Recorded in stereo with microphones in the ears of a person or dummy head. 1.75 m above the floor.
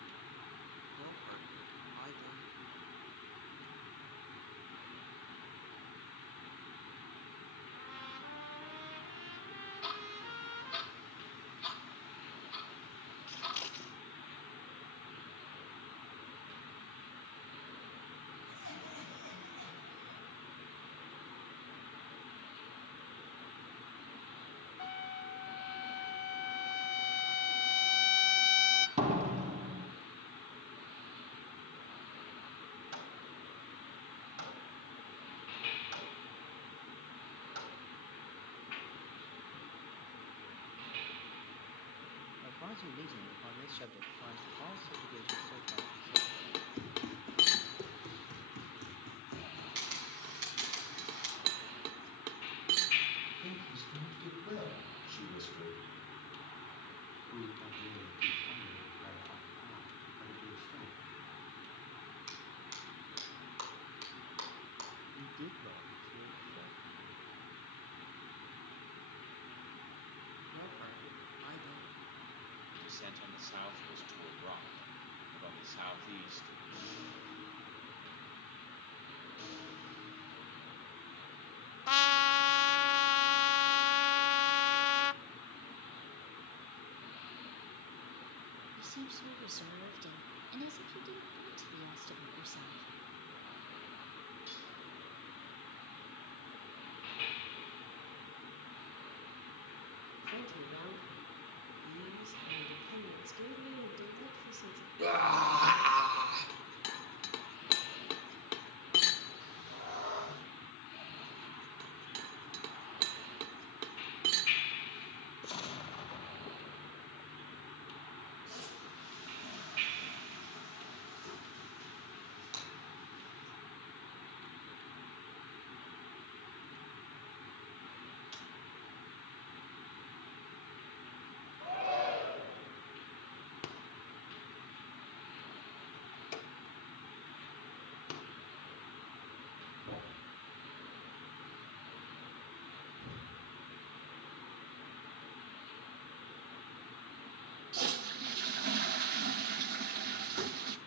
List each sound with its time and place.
1.0 s a woman speaking: 60° right (ahead or behind), 1.1 m
7.7 s a trumpet: 60° right (ahead or behind), 3.5 m
9.8 s ticking: 5° left (ahead or behind), 3.5 m
13.3 s scissors: 10° left (ahead or behind), 1.2 m
18.5 s laughter: 70° right (ahead or behind), 6.5 m
24.8 s a trumpet: 45° left (ahead or behind), 1.3 m
29.0 s a door slam: 40° right (ahead or behind), 1.4 m
32.9 s hammering: 65° right (ahead or behind), 3.5 m
42.4 s a man speaking: 5° right (ahead or behind), 1.2 m
46.8 s running footsteps: 25° right (ahead or behind), 3.5 m; by 49.6 s 65° right (ahead or behind), 4.5 m
49.8 s a camera shutter: 45° right (ahead or behind), 2 m
53.4 s a man speaking: 30° right (ahead or behind), 8.5 m
57.3 s a man speaking: 5° left (ahead or behind), 3 m
62.3 s a clap: 80° right, 4.5 m
65.2 s a man speaking: 45° right (ahead or behind), 0.8 m
70.5 s a woman speaking: 60° right (ahead or behind), 1.7 m
72.8 s a man speaking: 40° right (ahead or behind), 1.8 m
76.7 s a rattle: 10° right (ahead or behind), 5.5 m
81.9 s a trumpet: 75° left (ahead or behind), 0.6 m
88.8 s a woman speaking: 45° right (ahead or behind), 0.9 m
94.5 s dishes clattering: 5° right (ahead or behind), 2.5 m
100.2 s a woman speaking: 80° right, 3 m
105.0 s a scream: 55° right (ahead or behind), 3 m
109.4 s a cat meowing: 55° right (ahead or behind), 2.5 m
115.4 s an explosion: 35° left (ahead or behind), 0.6 m
118.5 s a toilet flushing: 75° right (ahead or behind), 6.5 m
122.5 s breaking glass: 70° right (ahead or behind), 7 m
128.3 s a squeak: 30° right (ahead or behind), 3.5 m
131.6 s a shout: 45° right (ahead or behind), 5 m
133.6 s a rattle: 45° left (ahead or behind), 1.0 m
139.8 s a thud: 60° right (ahead or behind), 1.8 m
147.7 s a toilet flushing: 45° right (ahead or behind), 0.5 m